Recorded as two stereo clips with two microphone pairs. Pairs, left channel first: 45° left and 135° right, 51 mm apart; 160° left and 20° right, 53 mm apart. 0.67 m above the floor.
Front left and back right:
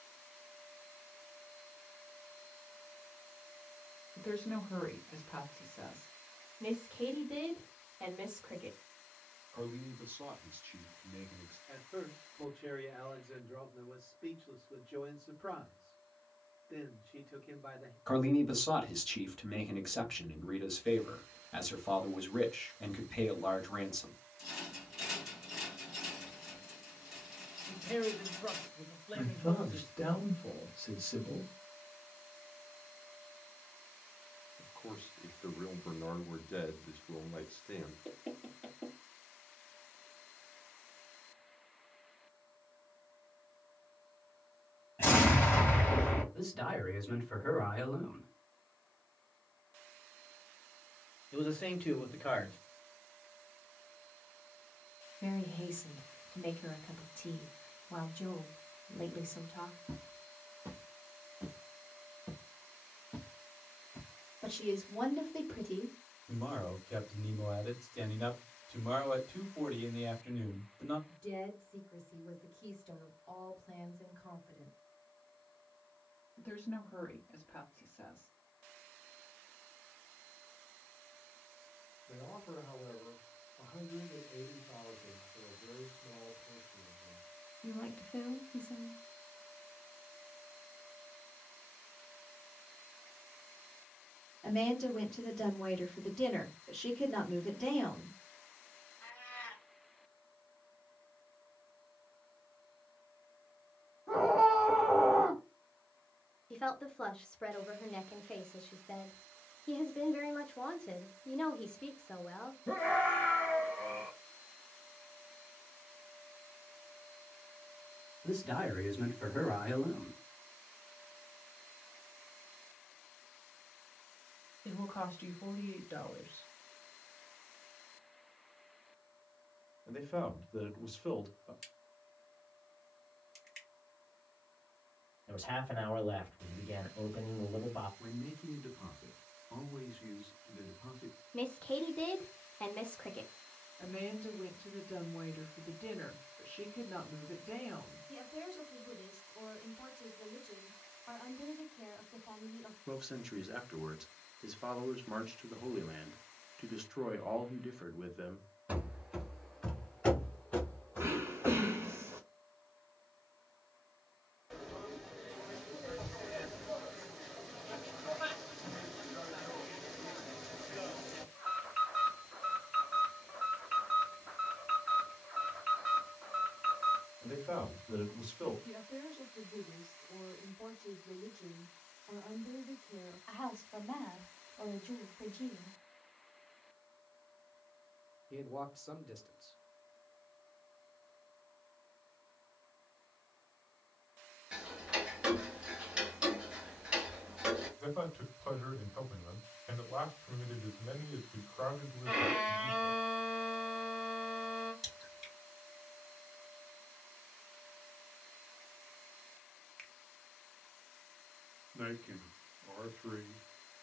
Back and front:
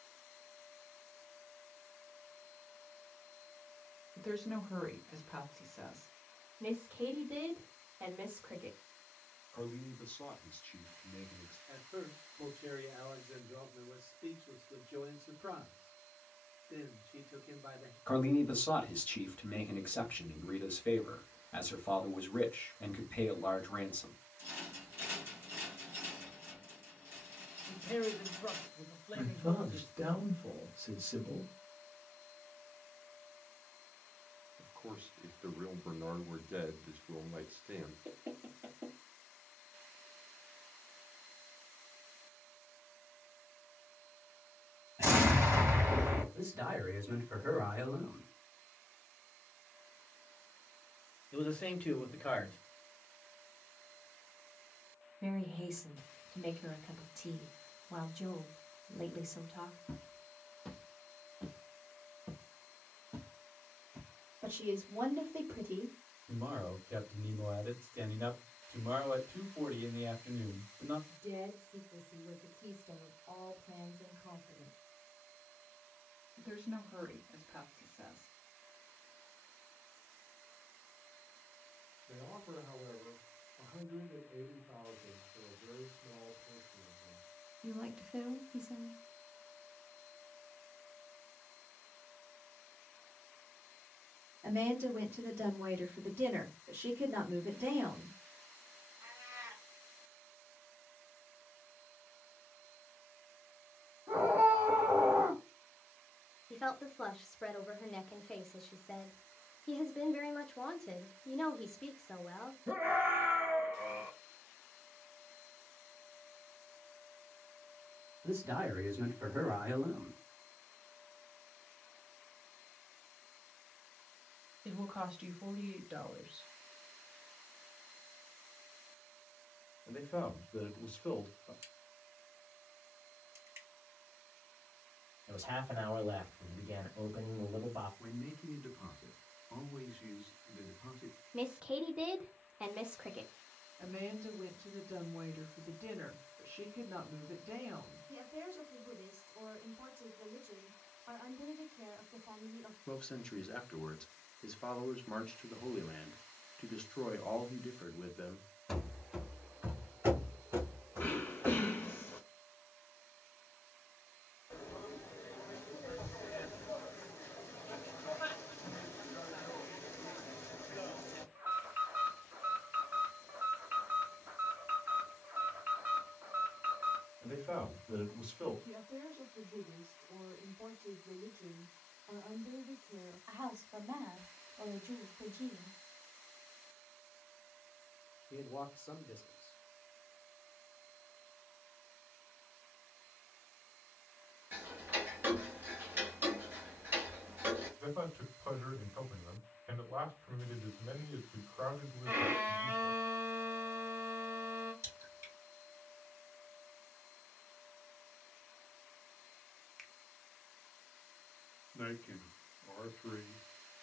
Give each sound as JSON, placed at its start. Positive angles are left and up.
{"t": 4.2, "sound": "a woman speaking", "azimuth_deg": 75, "distance_m": 0.8}
{"t": 6.6, "sound": "a woman speaking", "azimuth_deg": -70, "distance_m": 1.3}
{"t": 9.5, "sound": "a man speaking", "azimuth_deg": -160, "distance_m": 0.9}
{"t": 11.7, "sound": "a man speaking", "azimuth_deg": -45, "distance_m": 1.3}
{"t": 18.1, "sound": "a man speaking", "azimuth_deg": 125, "distance_m": 0.9}
{"t": 24.4, "sound": "a rattle", "azimuth_deg": -50, "distance_m": 1.7}
{"t": 27.7, "sound": "a man speaking", "azimuth_deg": 125, "distance_m": 0.8}
{"t": 29.1, "sound": "a man speaking", "azimuth_deg": -25, "distance_m": 1.3}
{"t": 34.6, "sound": "a man speaking", "azimuth_deg": 10, "distance_m": 0.6}
{"t": 38.0, "sound": "knocking", "azimuth_deg": -35, "distance_m": 1.3}
{"t": 45.0, "sound": "an explosion", "azimuth_deg": -5, "distance_m": 1.7}
{"t": 46.3, "sound": "a man speaking", "azimuth_deg": -40, "distance_m": 2.0}
{"t": 51.3, "sound": "a man speaking", "azimuth_deg": 105, "distance_m": 0.7}
{"t": 55.2, "sound": "a woman speaking", "azimuth_deg": 60, "distance_m": 0.9}
{"t": 59.9, "sound": "footsteps", "azimuth_deg": -140, "distance_m": 1.2}
{"t": 64.4, "sound": "a woman speaking", "azimuth_deg": -35, "distance_m": 1.5}
{"t": 66.3, "sound": "a man speaking", "azimuth_deg": -45, "distance_m": 2.0}
{"t": 71.1, "sound": "a woman speaking", "azimuth_deg": -35, "distance_m": 2.0}
{"t": 76.4, "sound": "a woman speaking", "azimuth_deg": 20, "distance_m": 1.2}
{"t": 82.1, "sound": "a man speaking", "azimuth_deg": -25, "distance_m": 1.7}
{"t": 87.6, "sound": "a woman speaking", "azimuth_deg": 30, "distance_m": 0.6}
{"t": 94.4, "sound": "a woman speaking", "azimuth_deg": -35, "distance_m": 1.5}
{"t": 99.0, "sound": "a cat meowing", "azimuth_deg": -15, "distance_m": 0.9}
{"t": 104.1, "sound": "a scream", "azimuth_deg": -55, "distance_m": 1.6}
{"t": 106.5, "sound": "a woman speaking", "azimuth_deg": 90, "distance_m": 0.7}
{"t": 112.7, "sound": "a scream", "azimuth_deg": 0, "distance_m": 2.5}
{"t": 118.2, "sound": "a man speaking", "azimuth_deg": -30, "distance_m": 2.0}
{"t": 124.7, "sound": "a woman speaking", "azimuth_deg": 45, "distance_m": 0.8}
{"t": 129.9, "sound": "a man speaking", "azimuth_deg": 130, "distance_m": 0.8}
{"t": 131.6, "sound": "a crack", "azimuth_deg": -45, "distance_m": 2.0}
{"t": 135.3, "sound": "a man speaking", "azimuth_deg": -15, "distance_m": 1.8}
{"t": 138.0, "sound": "a man speaking", "azimuth_deg": -75, "distance_m": 1.1}
{"t": 141.3, "sound": "a woman speaking", "azimuth_deg": 15, "distance_m": 0.6}
{"t": 143.8, "sound": "a woman speaking", "azimuth_deg": -5, "distance_m": 1.7}
{"t": 148.1, "sound": "a woman speaking", "azimuth_deg": -35, "distance_m": 2.0}
{"t": 152.9, "sound": "a man speaking", "azimuth_deg": 170, "distance_m": 0.5}
{"t": 158.7, "sound": "running footsteps", "azimuth_deg": -120, "distance_m": 0.7}
{"t": 161.0, "sound": "throat clearing", "azimuth_deg": -155, "distance_m": 0.6}
{"t": 164.5, "sound": "frying", "azimuth_deg": 130, "distance_m": 0.6}
{"t": 171.3, "sound": "an alarm", "azimuth_deg": -55, "distance_m": 1.1}
{"t": 177.2, "sound": "a man speaking", "azimuth_deg": -75, "distance_m": 1.5}
{"t": 178.6, "sound": "a woman speaking", "azimuth_deg": -40, "distance_m": 1.9}
{"t": 183.3, "sound": "a woman speaking", "azimuth_deg": -20, "distance_m": 2.0}
{"t": 188.3, "sound": "a man speaking", "azimuth_deg": 135, "distance_m": 0.6}
{"t": 194.5, "sound": "ticking", "azimuth_deg": -65, "distance_m": 0.8}
{"t": 197.8, "sound": "a man speaking", "azimuth_deg": -45, "distance_m": 2.5}
{"t": 202.1, "sound": "a violin", "azimuth_deg": -55, "distance_m": 1.4}
{"t": 204.8, "sound": "a crack", "azimuth_deg": -45, "distance_m": 1.9}
{"t": 209.8, "sound": "a finger snap", "azimuth_deg": 85, "distance_m": 0.6}
{"t": 211.7, "sound": "a man speaking", "azimuth_deg": 175, "distance_m": 0.8}